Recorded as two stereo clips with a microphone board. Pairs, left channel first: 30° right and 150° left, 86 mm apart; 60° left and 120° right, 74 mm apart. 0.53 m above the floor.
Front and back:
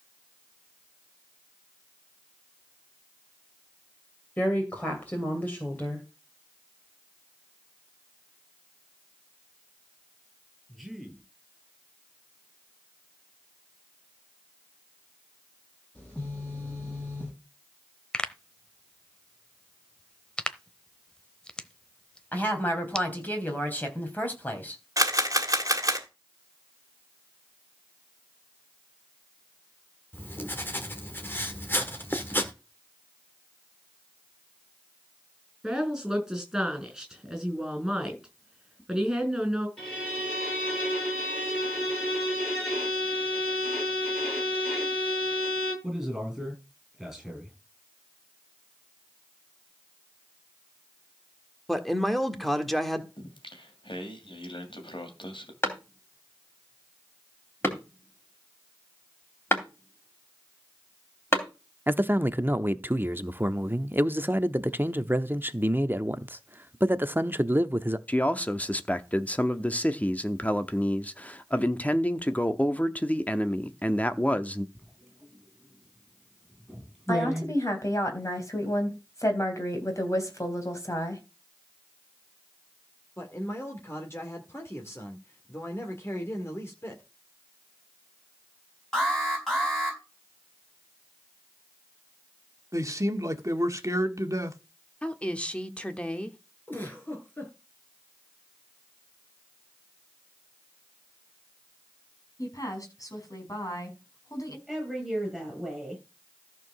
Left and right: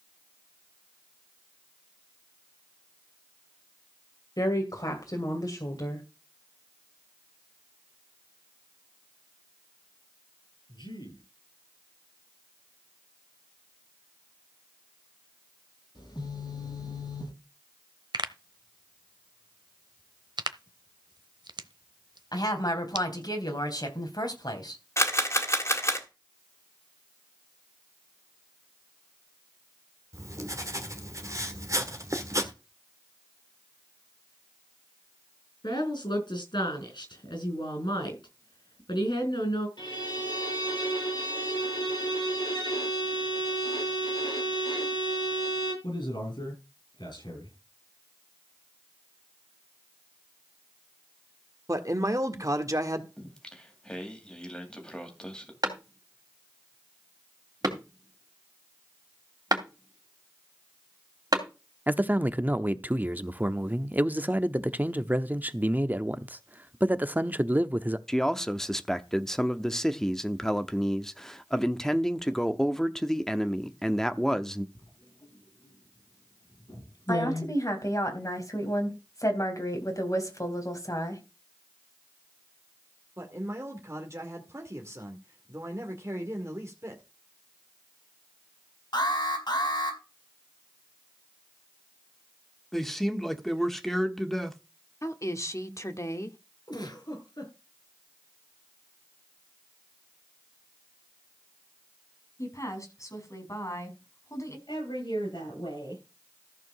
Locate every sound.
4.4 s a woman speaking: 40° left, 2.5 m
10.7 s a man speaking: 60° left, 8.5 m
15.9 s a phone buzzing: 45° left, 7.5 m
18.1 s a pop: 110° right, 0.9 m
22.3 s a woman speaking: 40° left, 3.5 m
25.0 s a camera shutter: 105° left, 1.8 m
30.1 s writing: 90° right, 1.5 m
35.6 s a woman speaking: 65° left, 5.5 m
39.8 s a violin: 50° left, 10 m
45.8 s a man speaking: 60° left, 7 m
51.7 s a man speaking: 115° right, 1.5 m
53.2 s singing: 15° right, 2.5 m
55.6 s a clap: 90° right, 3 m
61.9 s a man speaking: 165° right, 0.7 m
68.1 s a man speaking: 10° right, 0.8 m
74.8 s writing: 60° left, 6.5 m
77.1 s a woman speaking: 20° left, 3.5 m
83.2 s a man speaking: 80° right, 1.6 m
88.9 s an alarm: 55° left, 5 m
92.7 s a man speaking: 145° left, 1.6 m
95.0 s a woman speaking: 40° left, 1.2 m
96.7 s a giggle: 40° left, 4 m
102.4 s a woman speaking: 20° left, 5 m
104.7 s a woman speaking: 55° left, 8.5 m